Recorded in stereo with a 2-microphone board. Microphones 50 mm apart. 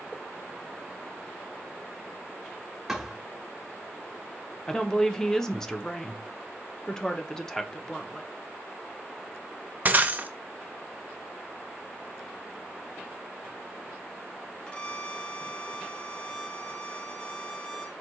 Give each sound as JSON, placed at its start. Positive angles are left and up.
{"t": 2.9, "sound": "a thud", "side_deg": -5, "distance_m": 1.1}
{"t": 4.7, "sound": "a woman speaking", "side_deg": 15, "distance_m": 0.7}
{"t": 9.8, "sound": "breaking glass", "side_deg": -35, "distance_m": 0.6}
{"t": 14.7, "sound": "a violin", "side_deg": 25, "distance_m": 1.0}